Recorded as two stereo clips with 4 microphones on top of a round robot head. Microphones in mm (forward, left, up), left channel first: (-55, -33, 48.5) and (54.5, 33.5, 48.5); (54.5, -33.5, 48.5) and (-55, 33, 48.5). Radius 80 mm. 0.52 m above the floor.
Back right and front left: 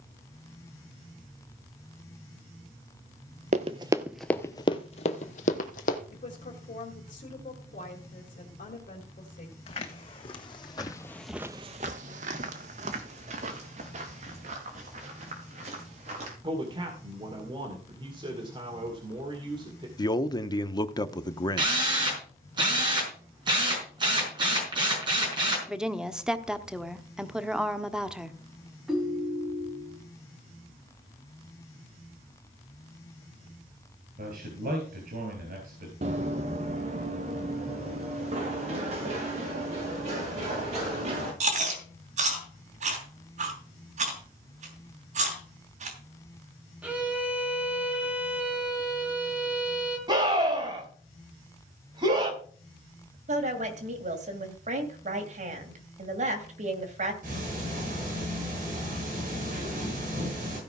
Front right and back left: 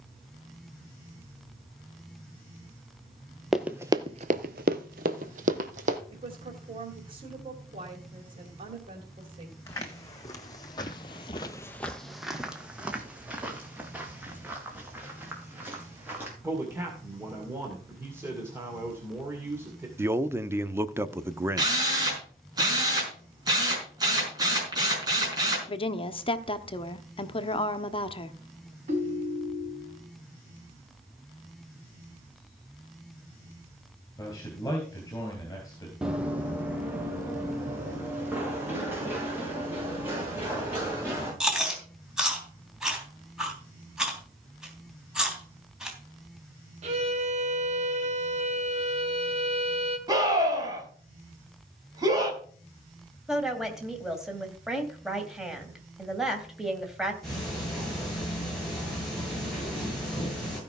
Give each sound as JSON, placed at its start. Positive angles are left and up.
{"t": 3.5, "sound": "running footsteps", "azimuth_deg": 60, "distance_m": 0.7}
{"t": 6.1, "sound": "a woman speaking", "azimuth_deg": -175, "distance_m": 3.0}
{"t": 9.7, "sound": "footsteps", "azimuth_deg": -100, "distance_m": 1.8}
{"t": 16.4, "sound": "a man speaking", "azimuth_deg": 80, "distance_m": 2.5}
{"t": 20.0, "sound": "a man speaking", "azimuth_deg": -160, "distance_m": 0.7}
{"t": 21.6, "sound": "a drill", "azimuth_deg": 90, "distance_m": 4.5}
{"t": 25.7, "sound": "a woman speaking", "azimuth_deg": -50, "distance_m": 1.0}
{"t": 28.9, "sound": "a ringtone", "azimuth_deg": 115, "distance_m": 3.0}
{"t": 34.2, "sound": "a man speaking", "azimuth_deg": 35, "distance_m": 3.5}
{"t": 36.0, "sound": "running footsteps", "azimuth_deg": 65, "distance_m": 0.8}
{"t": 41.4, "sound": "chewing", "azimuth_deg": 65, "distance_m": 3.0}
{"t": 46.8, "sound": "a violin", "azimuth_deg": 110, "distance_m": 2.0}
{"t": 50.1, "sound": "a scream", "azimuth_deg": 90, "distance_m": 4.0}
{"t": 53.3, "sound": "a woman speaking", "azimuth_deg": 60, "distance_m": 2.5}
{"t": 57.2, "sound": "ticking", "azimuth_deg": 60, "distance_m": 8.0}